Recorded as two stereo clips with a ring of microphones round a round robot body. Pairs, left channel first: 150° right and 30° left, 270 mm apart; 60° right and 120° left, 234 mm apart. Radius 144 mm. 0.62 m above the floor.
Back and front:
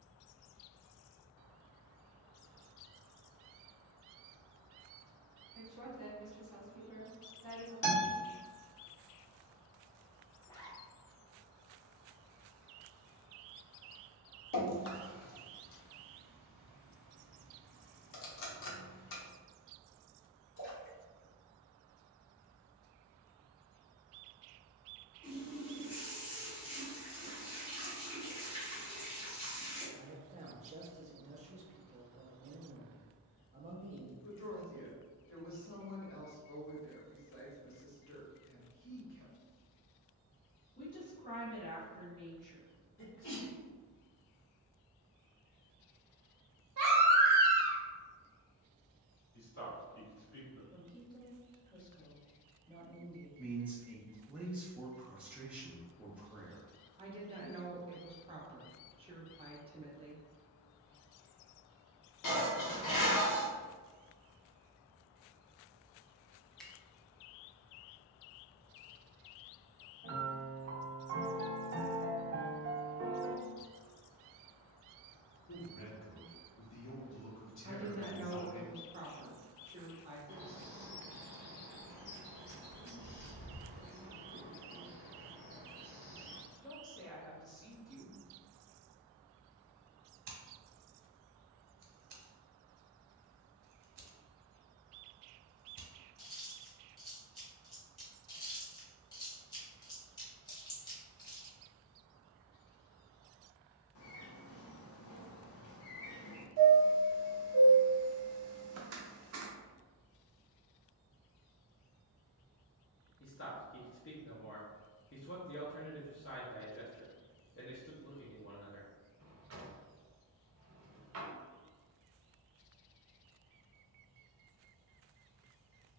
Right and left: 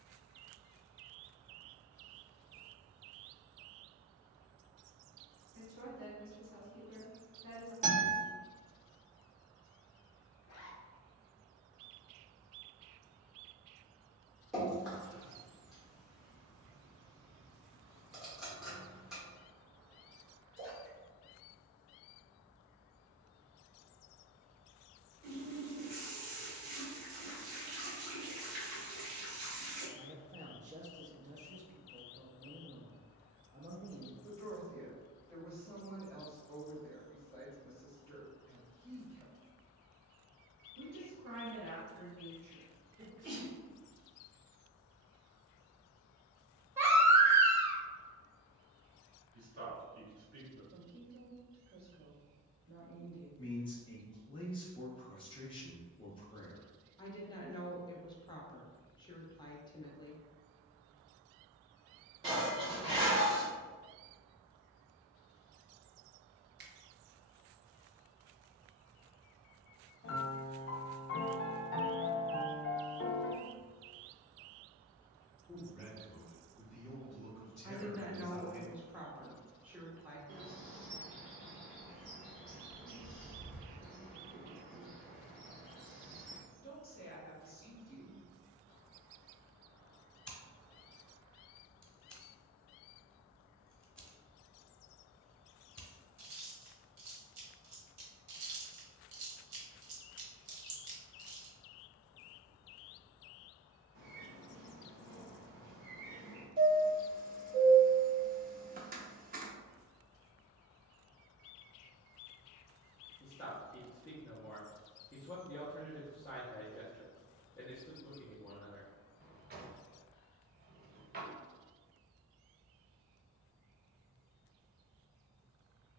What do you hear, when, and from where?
5.5 s a woman speaking: 120° left, 1.7 m
7.8 s a guitar: straight behind, 1.7 m
10.4 s a zipper: 70° right, 0.7 m
14.5 s dripping: 150° right, 0.9 m
20.6 s a splash: straight behind, 1.8 m
25.2 s a running tap: 140° left, 1.5 m
30.0 s a man speaking: 80° left, 0.6 m
34.2 s a woman speaking: 135° right, 1.2 m
40.8 s a woman speaking: 150° left, 1.0 m
43.0 s a sneeze: 175° left, 2.0 m
46.8 s a baby crying: 40° left, 0.9 m
49.3 s a man speaking: 160° left, 1.9 m
50.7 s a woman speaking: 145° left, 1.3 m
53.4 s a man speaking: 45° right, 0.6 m
57.0 s a woman speaking: 10° right, 0.8 m
62.2 s dishes clattering: 165° right, 1.3 m
66.6 s a finger snap: 125° left, 0.6 m
70.0 s a piano: 20° right, 0.5 m
75.5 s a man speaking: 150° right, 1.0 m
77.6 s a woman speaking: 45° left, 1.1 m
80.3 s a bird: 165° left, 1.7 m
86.6 s a woman speaking: 80° right, 1.5 m
90.3 s scissors: 25° left, 1.1 m
96.2 s chewing: 120° left, 1.4 m
98.3 s chewing: 135° left, 0.9 m
104.0 s a bird: 175° left, 0.6 m
106.6 s a chime: 65° left, 0.7 m
113.2 s a man speaking: 135° right, 0.8 m
119.2 s a drawer: 70° left, 0.8 m